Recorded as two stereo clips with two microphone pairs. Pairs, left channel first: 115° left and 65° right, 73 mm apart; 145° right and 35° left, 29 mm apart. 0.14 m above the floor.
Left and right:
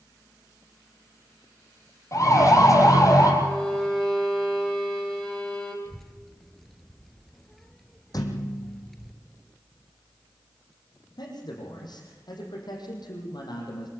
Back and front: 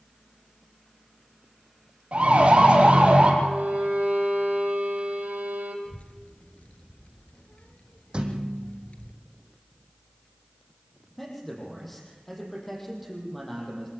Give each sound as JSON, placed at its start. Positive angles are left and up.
{"t": 2.1, "sound": "a siren", "azimuth_deg": 75, "distance_m": 6.0}
{"t": 3.4, "sound": "a violin", "azimuth_deg": 35, "distance_m": 4.5}
{"t": 5.8, "sound": "a child speaking", "azimuth_deg": -155, "distance_m": 1.4}
{"t": 8.1, "sound": "a thud", "azimuth_deg": 85, "distance_m": 3.0}
{"t": 11.2, "sound": "a man speaking", "azimuth_deg": 130, "distance_m": 6.5}